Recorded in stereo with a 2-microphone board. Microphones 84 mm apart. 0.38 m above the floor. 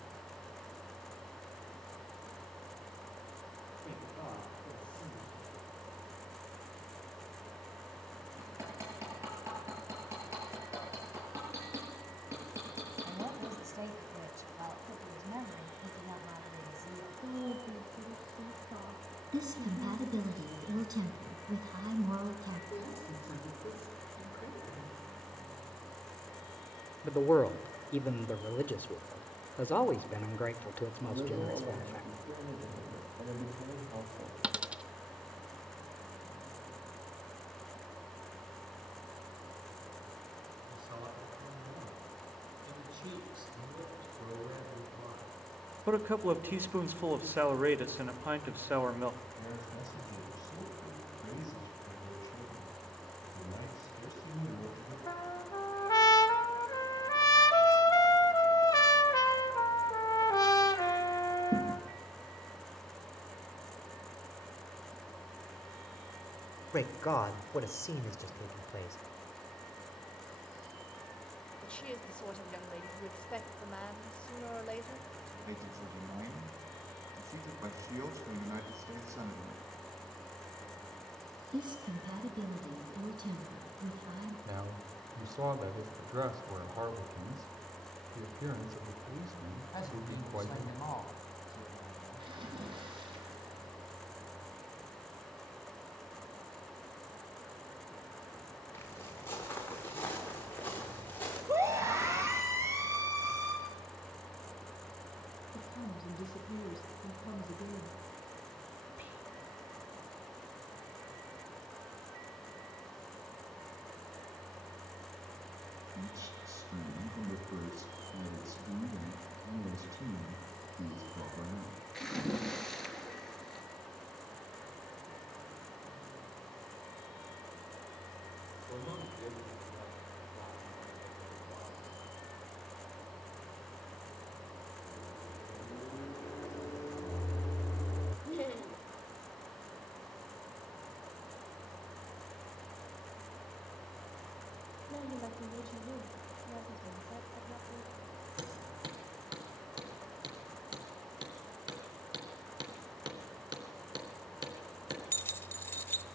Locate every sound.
3.8 s a man speaking: 15° left (ahead or behind), 9.5 m
8.4 s hammering: 35° right (ahead or behind), 7.5 m
13.1 s a woman speaking: 40° right (ahead or behind), 2 m
17.2 s a woman speaking: 65° right (ahead or behind), 4 m
19.3 s a woman speaking: 50° right (ahead or behind), 3.5 m
22.7 s a woman speaking: 30° left (ahead or behind), 5.5 m
27.0 s a man speaking: 20° left (ahead or behind), 0.8 m
31.0 s a man speaking: 55° right (ahead or behind), 2.5 m
34.4 s a dropped coin: 15° right (ahead or behind), 0.6 m
40.7 s a man speaking: 60° right (ahead or behind), 4 m
45.9 s a man speaking: 25° right (ahead or behind), 1.0 m
49.2 s a man speaking: 40° left (ahead or behind), 7 m
55.1 s a trumpet: 45° left (ahead or behind), 1.2 m
61.5 s a thud: 65° right (ahead or behind), 3.5 m
66.7 s a man speaking: 35° left (ahead or behind), 1.1 m
71.6 s a woman speaking: 15° left (ahead or behind), 0.9 m
75.4 s a man speaking: 40° right (ahead or behind), 3.5 m
81.5 s a woman speaking: 65° right (ahead or behind), 4.5 m
84.5 s a man speaking: 50° right (ahead or behind), 1.9 m
89.7 s a man speaking: 45° left (ahead or behind), 3 m
92.2 s a splash: 75° right (ahead or behind), 6.5 m
98.7 s footsteps: 30° left (ahead or behind), 5.5 m; by 101.4 s 25° left (ahead or behind), 8 m
101.5 s a scream: 35° right (ahead or behind), 2.5 m
105.5 s a woman speaking: 60° left (ahead or behind), 4 m
109.0 s whispering: 20° right (ahead or behind), 1.3 m
116.0 s a man speaking: 40° right (ahead or behind), 4 m
121.9 s a splash: 5° left (ahead or behind), 2.5 m
128.7 s a man speaking: 30° left (ahead or behind), 8 m
134.9 s a microwave: 35° left (ahead or behind), 0.7 m
138.2 s laughter: 20° left (ahead or behind), 1.3 m
144.9 s a woman speaking: 10° left (ahead or behind), 2 m
148.4 s hammering: 65° right (ahead or behind), 3.5 m
155.1 s keys jangling: 25° left (ahead or behind), 0.6 m